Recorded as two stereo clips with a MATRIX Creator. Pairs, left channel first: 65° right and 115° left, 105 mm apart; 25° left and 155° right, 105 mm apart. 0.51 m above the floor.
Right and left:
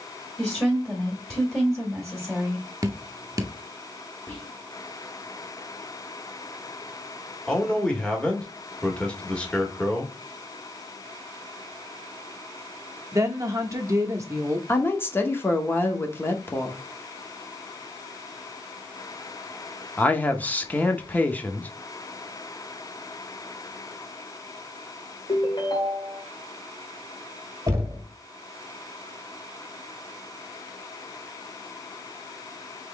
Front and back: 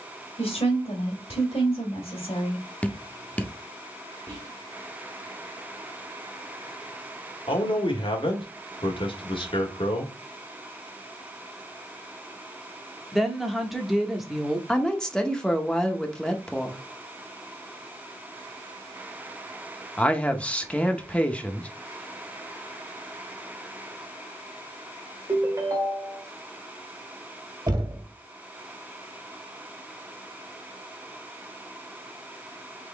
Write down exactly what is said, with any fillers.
To strengthen it, two things are necessary. Oh, no, we haven't, protested the Scarecrow. Then the hunter did as the old... I might study for a while with Leadpaw. I have scant patience.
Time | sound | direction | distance
0.4 | a woman speaking | 25° left | 1.6 m
2.8 | dripping | 90° left | 0.5 m
4.3 | whispering | 125° right | 0.9 m
7.5 | a man speaking | 10° left | 1.3 m
13.1 | a woman speaking | 115° left | 0.8 m
14.7 | a woman speaking | 50° right | 0.8 m
20.0 | a man speaking | 30° right | 0.6 m
25.3 | a ringtone | 105° right | 1.3 m
27.7 | knocking | 165° left | 1.7 m